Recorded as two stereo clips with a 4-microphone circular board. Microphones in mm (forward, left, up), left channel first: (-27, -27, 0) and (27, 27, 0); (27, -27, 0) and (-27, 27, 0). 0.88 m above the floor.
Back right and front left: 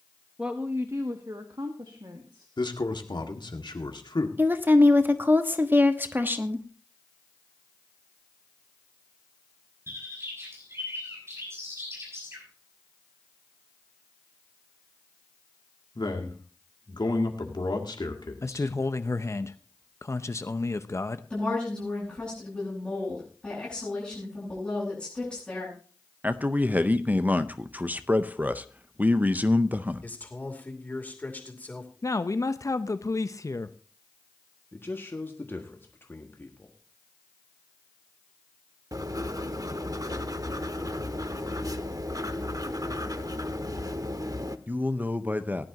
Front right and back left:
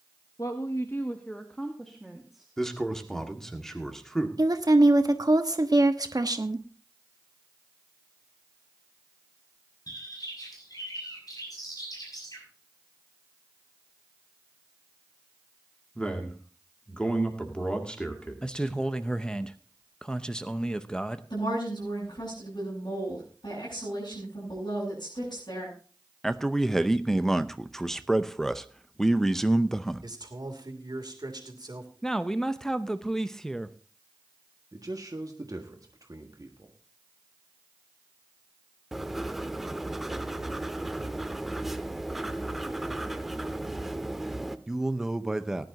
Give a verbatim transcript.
What will you do with your accomplishments? This correspondence ensures truth. He looked at me with a cold, severe expression. Then, going up a broad staircase, I stood holding her hand, conscious only of God. The margins were encrusted with a mold by exhalation from below that sticks there. After we had eaten a lunch which was spread for us, we resumed the hunt. His tall figure stretched itself. Now, we must have the police here. It just shows the difference between people. You will know by that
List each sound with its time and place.
0.4 s a woman speaking: 30° right, 0.8 m; by 2.5 s 50° left, 1.9 m
2.6 s a man speaking: 130° right, 1.6 m
4.4 s a woman speaking: 105° left, 1.1 m
9.9 s a bird: 10° right, 6 m
15.9 s a man speaking: 120° right, 2 m
18.4 s a man speaking: 120° right, 0.8 m
21.3 s a woman speaking: 60° right, 7.5 m
26.2 s a man speaking: 35° left, 0.6 m
30.0 s a man speaking: 160° left, 2.5 m
32.0 s a man speaking: 125° right, 0.6 m
34.7 s a man speaking: 165° left, 1.5 m
38.9 s writing: 50° left, 0.6 m
44.7 s a man speaking: 60° left, 0.7 m